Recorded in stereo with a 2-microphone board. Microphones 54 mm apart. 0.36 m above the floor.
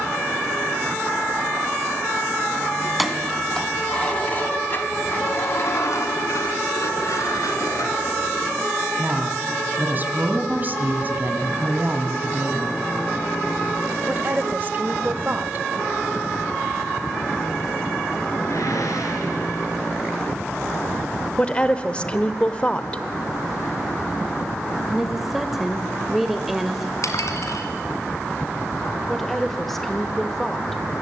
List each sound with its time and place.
2.8 s keys jangling: 5° right (ahead or behind), 1.8 m; by 8.5 s 80° left, 3.5 m
9.0 s a woman speaking: 35° right (ahead or behind), 2.5 m
14.1 s a woman speaking: 35° right (ahead or behind), 1.3 m
18.4 s a whoosh: 80° left, 3.5 m
21.4 s a woman speaking: 20° left (ahead or behind), 0.9 m
24.9 s a woman speaking: 5° right (ahead or behind), 1.3 m
27.0 s dishes clattering: 70° left (ahead or behind), 2 m
29.1 s a woman speaking: 5° left (ahead or behind), 0.9 m